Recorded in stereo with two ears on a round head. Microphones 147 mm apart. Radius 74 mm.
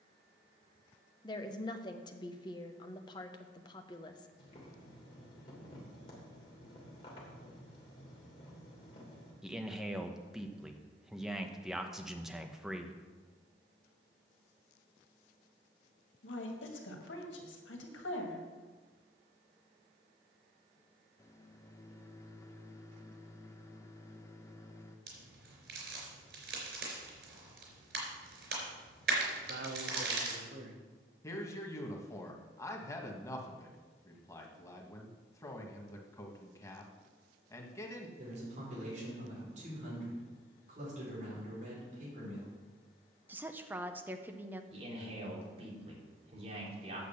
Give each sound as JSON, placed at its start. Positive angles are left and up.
{"t": 1.2, "sound": "a woman speaking", "side_deg": 25, "distance_m": 0.9}
{"t": 4.4, "sound": "boiling", "side_deg": 30, "distance_m": 2.5}
{"t": 9.4, "sound": "a man speaking", "side_deg": 0, "distance_m": 0.9}
{"t": 16.2, "sound": "a woman speaking", "side_deg": 75, "distance_m": 2.0}
{"t": 21.2, "sound": "a microwave", "side_deg": 20, "distance_m": 0.7}
{"t": 25.1, "sound": "a crack", "side_deg": -70, "distance_m": 3.5}
{"t": 29.4, "sound": "a man speaking", "side_deg": -65, "distance_m": 1.7}
{"t": 31.2, "sound": "a man speaking", "side_deg": 20, "distance_m": 1.4}
{"t": 38.2, "sound": "a man speaking", "side_deg": -45, "distance_m": 5.0}
{"t": 43.3, "sound": "a woman speaking", "side_deg": -10, "distance_m": 0.7}
{"t": 44.7, "sound": "a man speaking", "side_deg": -40, "distance_m": 3.0}